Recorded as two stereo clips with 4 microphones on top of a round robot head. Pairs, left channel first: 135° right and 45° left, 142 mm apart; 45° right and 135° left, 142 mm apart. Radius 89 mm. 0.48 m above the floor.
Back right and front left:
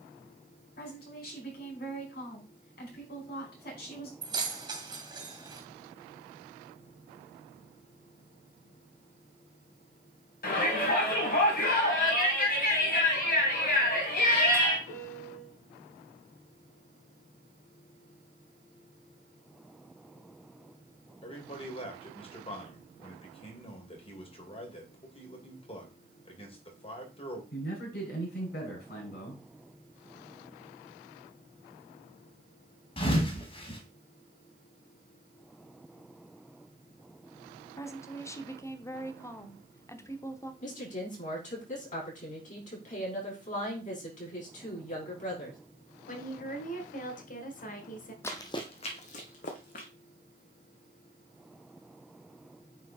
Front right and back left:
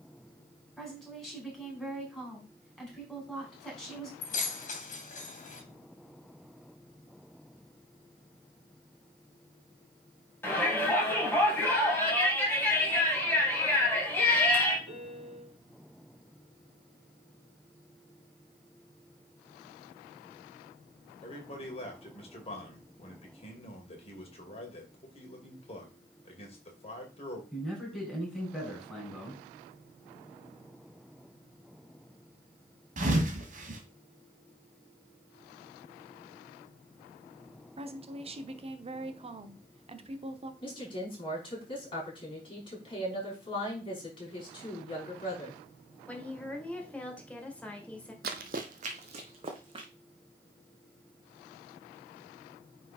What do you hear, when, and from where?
0.8 s a woman speaking: 135° right, 4.5 m
4.2 s keys jangling: 15° right, 1.9 m
10.4 s a shout: 120° right, 4 m
14.9 s a piano: 135° right, 5 m
21.2 s a man speaking: 90° right, 2.5 m
27.5 s a man speaking: 135° right, 5 m
33.0 s a thud: 170° left, 1.7 m
37.8 s a woman speaking: 160° left, 1.0 m
40.6 s a woman speaking: 100° right, 4.5 m
46.1 s a woman speaking: 125° right, 1.8 m
48.2 s running footsteps: 150° left, 0.8 m; by 49.9 s 165° right, 1.8 m